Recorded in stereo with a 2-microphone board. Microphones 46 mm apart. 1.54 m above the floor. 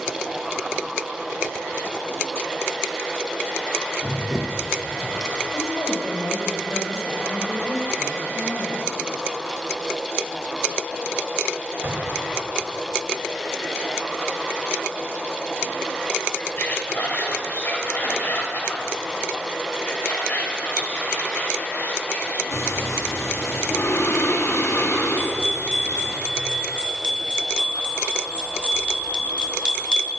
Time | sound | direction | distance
4.0 | running footsteps | 20° right (ahead or behind) | 1.7 m
5.5 | a woman speaking | 80° left | 5.5 m
11.8 | a gunshot | 85° right | 4.5 m
16.4 | a squeak | 45° left (ahead or behind) | 3 m
22.5 | breathing | 75° left (ahead or behind) | 2.5 m
25.2 | a bell | 25° right (ahead or behind) | 1.5 m